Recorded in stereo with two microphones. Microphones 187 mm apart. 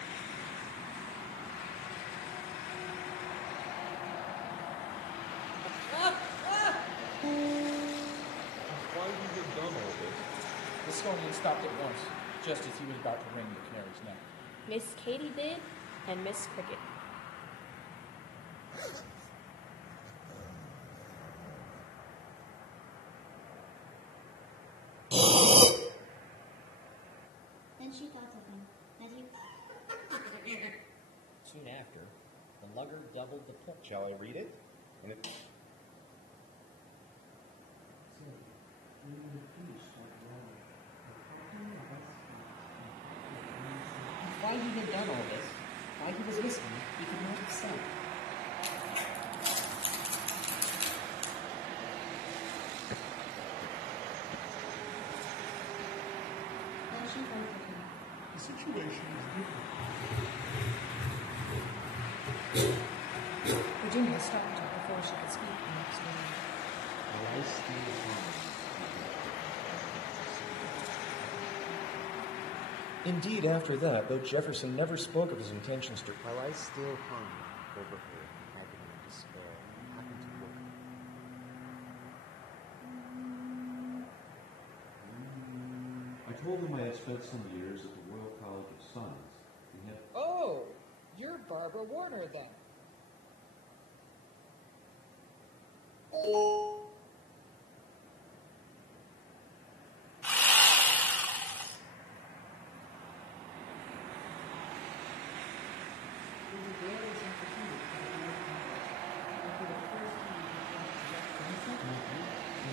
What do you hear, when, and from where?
5.7 s a scream: 25° left (ahead or behind), 1.2 m; by 6.8 s 40° left (ahead or behind), 2 m
7.2 s a guitar: 40° right (ahead or behind), 2 m
8.7 s a man speaking: 30° right (ahead or behind), 1.4 m
10.9 s a man speaking: 30° left (ahead or behind), 2 m
14.7 s a woman speaking: 35° left (ahead or behind), 1.3 m
18.7 s a zipper: 20° left (ahead or behind), 1.3 m
25.1 s breathing: 30° right (ahead or behind), 1.1 m
27.8 s a woman speaking: 35° right (ahead or behind), 4 m
29.3 s laughter: 30° right (ahead or behind), 4.5 m
31.4 s a man speaking: 40° left (ahead or behind), 1.7 m
33.8 s a man speaking: 40° right (ahead or behind), 1.5 m
35.2 s a snare drum: 40° left (ahead or behind), 1.3 m
38.1 s a woman speaking: 65° right (ahead or behind), 4 m
44.2 s a man speaking: 35° left (ahead or behind), 2.5 m
48.6 s a crack: 30° right (ahead or behind), 4 m
52.9 s footsteps: 60° right (ahead or behind), 0.6 m; by 57.8 s 80° right, 3.5 m
56.9 s a woman speaking: 20° left (ahead or behind), 8.5 m
58.3 s a man speaking: 50° right (ahead or behind), 3 m
59.8 s writing: 70° right (ahead or behind), 4 m
63.8 s a woman speaking: 60° left (ahead or behind), 1.9 m
67.1 s a man speaking: 40° left (ahead or behind), 3.5 m
73.0 s a man speaking: 30° left (ahead or behind), 1.4 m
76.2 s a man speaking: 20° right (ahead or behind), 1.1 m
79.6 s singing: 60° right (ahead or behind), 4 m
86.3 s a man speaking: 35° left (ahead or behind), 3.5 m
90.1 s a woman speaking: 35° right (ahead or behind), 1.3 m
96.1 s an alarm: 40° right (ahead or behind), 9.5 m
100.2 s sawing: 10° left (ahead or behind), 2 m
106.5 s a man speaking: 15° right (ahead or behind), 5.5 m
111.4 s a man speaking: 50° left (ahead or behind), 1.9 m